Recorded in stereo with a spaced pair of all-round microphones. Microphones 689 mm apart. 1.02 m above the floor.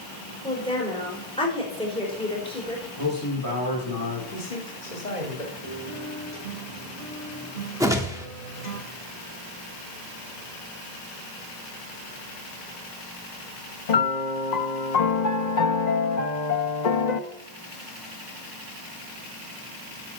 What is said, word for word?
Well, Damo, I can't stay here to be their keeper. We'll see Bowers and I. You see society, but...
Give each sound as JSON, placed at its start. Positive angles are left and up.
{"t": 0.4, "sound": "a woman speaking", "side_deg": 10, "distance_m": 4.5}
{"t": 3.0, "sound": "a man speaking", "side_deg": 30, "distance_m": 6.0}
{"t": 4.3, "sound": "a man speaking", "side_deg": 80, "distance_m": 2.5}
{"t": 5.6, "sound": "a guitar", "side_deg": -65, "distance_m": 4.0}
{"t": 7.8, "sound": "a whoosh", "side_deg": -5, "distance_m": 1.5}
{"t": 13.9, "sound": "a piano", "side_deg": 75, "distance_m": 1.2}